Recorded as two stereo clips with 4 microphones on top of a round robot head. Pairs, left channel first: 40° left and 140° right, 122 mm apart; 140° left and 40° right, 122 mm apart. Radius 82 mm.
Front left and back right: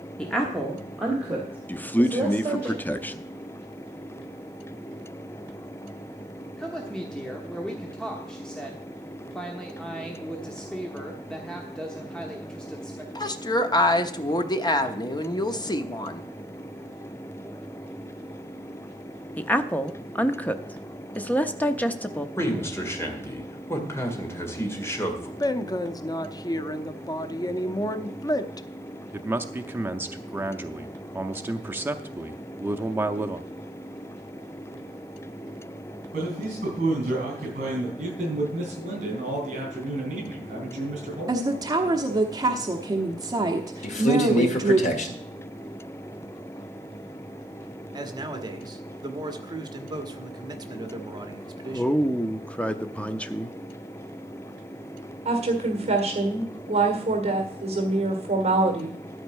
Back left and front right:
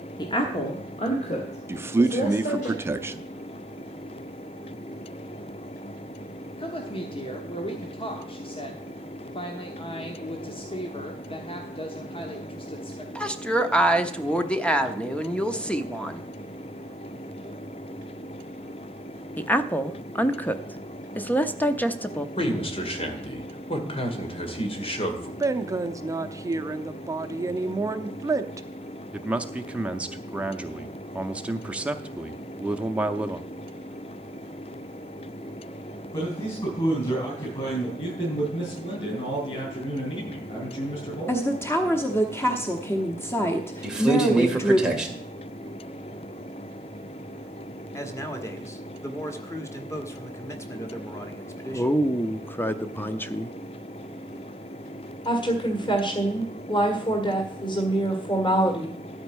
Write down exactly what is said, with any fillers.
The apple, uncooked. You flew to me for protection. Come with me, dear, where we can talk, she said, finally eyeing with disfavor the half-dozen highly interested spectators. Cast your eyes toward the avenue and you'll see one. The apple, uncooked, is less digestible. Free Mister Shandy. What patent has he to show for? Ben Gunn's not here in the body any more than Flint. It must be commenced gradually, almost imperceptibly, little by little. But if these baboons are occupying, you've been with Miss Linden all the afternoon and evening, haven't you, Mister Holmes? As the towers of the castle came in sight, he flew to me for protection. As nowadays, the Moors cruised in boats from the commencement of their marauding expedition. Oh, cried the pine tree. After confession, life or death is a mere formality.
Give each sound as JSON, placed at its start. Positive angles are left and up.
{"t": 0.2, "sound": "a woman speaking", "azimuth_deg": 115, "distance_m": 1.4}
{"t": 1.7, "sound": "a man speaking", "azimuth_deg": -10, "distance_m": 0.6}
{"t": 6.6, "sound": "a woman speaking", "azimuth_deg": 120, "distance_m": 1.2}
{"t": 13.2, "sound": "a woman speaking", "azimuth_deg": 65, "distance_m": 1.0}
{"t": 19.4, "sound": "a woman speaking", "azimuth_deg": 90, "distance_m": 0.8}
{"t": 22.4, "sound": "a man speaking", "azimuth_deg": 105, "distance_m": 2.0}
{"t": 25.4, "sound": "a woman speaking", "azimuth_deg": 5, "distance_m": 0.8}
{"t": 29.1, "sound": "a man speaking", "azimuth_deg": -100, "distance_m": 0.6}
{"t": 36.1, "sound": "a man speaking", "azimuth_deg": -170, "distance_m": 4.5}
{"t": 38.0, "sound": "a man speaking", "azimuth_deg": -175, "distance_m": 7.0}
{"t": 41.3, "sound": "a woman speaking", "azimuth_deg": -165, "distance_m": 1.0}
{"t": 43.8, "sound": "a man speaking", "azimuth_deg": 45, "distance_m": 2.5}
{"t": 47.9, "sound": "a man speaking", "azimuth_deg": -170, "distance_m": 1.5}
{"t": 51.7, "sound": "a man speaking", "azimuth_deg": 100, "distance_m": 0.6}
{"t": 55.2, "sound": "a woman speaking", "azimuth_deg": -170, "distance_m": 1.7}